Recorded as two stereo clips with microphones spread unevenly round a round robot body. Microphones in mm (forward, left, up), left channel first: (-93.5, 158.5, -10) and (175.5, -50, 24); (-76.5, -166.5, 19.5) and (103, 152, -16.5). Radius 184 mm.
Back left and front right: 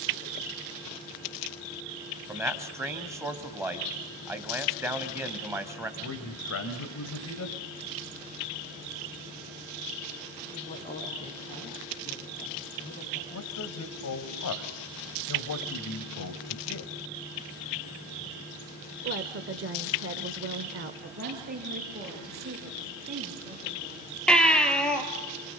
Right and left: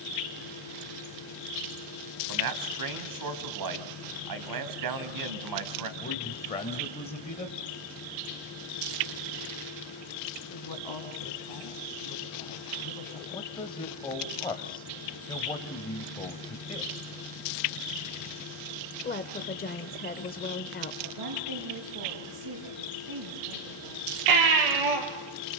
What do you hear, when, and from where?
2.3 s a man speaking: 45° left, 2.5 m
6.0 s a man speaking: 165° left, 2.0 m
10.5 s a woman speaking: 145° right, 4 m
13.3 s a man speaking: 160° left, 1.7 m
19.0 s a woman speaking: 65° right, 1.0 m
21.0 s a woman speaking: 25° left, 7 m
24.3 s a baby crying: 55° left, 3.5 m